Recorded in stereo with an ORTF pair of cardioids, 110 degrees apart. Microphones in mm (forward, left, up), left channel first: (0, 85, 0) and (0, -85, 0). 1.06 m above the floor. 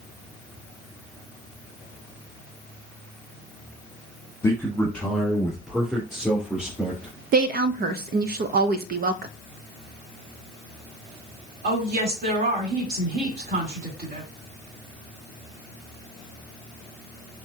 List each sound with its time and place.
4.4 s a man speaking: 15° left, 1.2 m; by 7.1 s 5° right, 3.5 m
7.3 s a woman speaking: 60° right, 0.5 m
11.6 s a woman speaking: 55° right, 3 m